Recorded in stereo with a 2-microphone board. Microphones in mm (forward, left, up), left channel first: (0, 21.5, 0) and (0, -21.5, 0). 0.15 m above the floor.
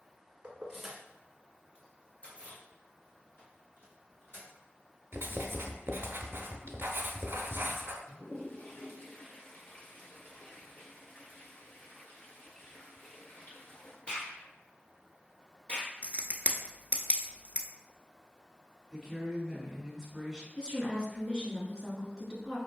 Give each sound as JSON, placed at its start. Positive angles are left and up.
{"t": 0.4, "sound": "keys jangling", "side_deg": -25, "distance_m": 1.1}
{"t": 5.1, "sound": "writing", "side_deg": -60, "distance_m": 0.8}
{"t": 8.1, "sound": "a toilet flushing", "side_deg": 55, "distance_m": 1.9}
{"t": 14.1, "sound": "a crack", "side_deg": 30, "distance_m": 2.0}
{"t": 16.0, "sound": "a crack", "side_deg": -30, "distance_m": 0.6}
{"t": 18.9, "sound": "a woman speaking", "side_deg": -10, "distance_m": 1.5}
{"t": 20.6, "sound": "a woman speaking", "side_deg": 20, "distance_m": 1.7}